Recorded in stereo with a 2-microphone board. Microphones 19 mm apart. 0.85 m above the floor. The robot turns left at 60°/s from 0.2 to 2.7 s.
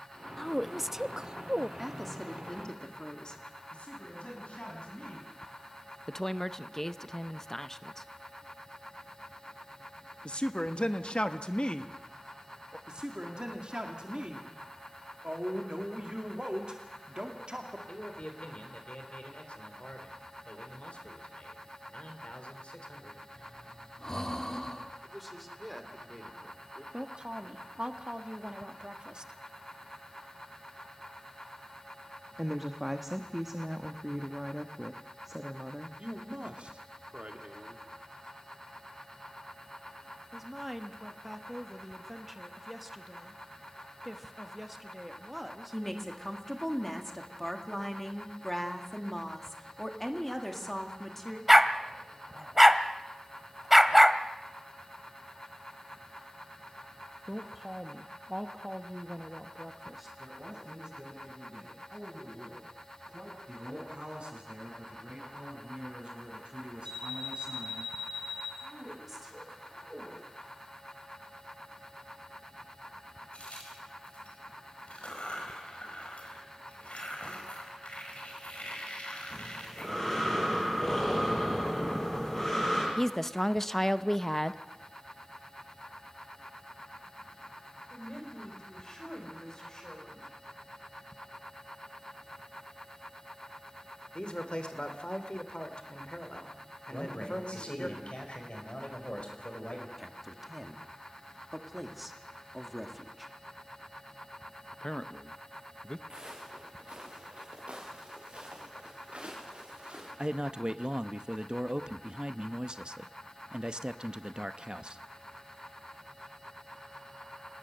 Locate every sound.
0.4 s a woman speaking: 20° left, 0.7 m; by 1.7 s 60° right, 0.7 m
1.8 s a woman speaking: 165° right, 2 m; by 3.4 s 140° left, 2 m
3.7 s a woman speaking: 85° left, 5.5 m
6.1 s a woman speaking: 20° left (ahead or behind), 0.7 m
10.2 s a woman speaking: 60° left (ahead or behind), 1.1 m
12.9 s a woman speaking: 50° right (ahead or behind), 2 m
17.9 s a man speaking: 70° left (ahead or behind), 3 m
23.4 s breathing: 35° left (ahead or behind), 1.8 m
25.0 s a man speaking: 5° right (ahead or behind), 2.5 m
26.9 s a woman speaking: 50° right (ahead or behind), 1.4 m
32.4 s a woman speaking: 10° right (ahead or behind), 1.0 m
36.0 s a man speaking: 70° right (ahead or behind), 2.5 m
40.3 s a woman speaking: 10° right (ahead or behind), 1.3 m
45.7 s a woman speaking: 5° left (ahead or behind), 1.7 m
51.5 s a dog barking: 10° right (ahead or behind), 0.9 m
57.3 s a woman speaking: 10° right (ahead or behind), 1.1 m
60.2 s a man speaking: 40° right (ahead or behind), 7 m
63.5 s a man speaking: 55° right (ahead or behind), 7 m
66.8 s an alarm clock: 50° left (ahead or behind), 8 m
68.6 s a woman speaking: 5° right (ahead or behind), 5.5 m
73.3 s a crack: 80° left, 5 m
79.3 s breathing: 20° left (ahead or behind), 8 m
83.0 s a woman speaking: 15° left (ahead or behind), 0.7 m
87.9 s a woman speaking: 35° left (ahead or behind), 4.5 m
94.2 s a man speaking: 55° left (ahead or behind), 2.5 m
96.9 s a man speaking: 70° left (ahead or behind), 5 m
100.0 s a man speaking: 10° right (ahead or behind), 1.9 m
104.7 s a man speaking: 35° left (ahead or behind), 0.6 m
106.1 s footsteps: 30° right (ahead or behind), 4.5 m; by 110.1 s 60° right (ahead or behind), 8.5 m
110.2 s a man speaking: 45° right (ahead or behind), 0.6 m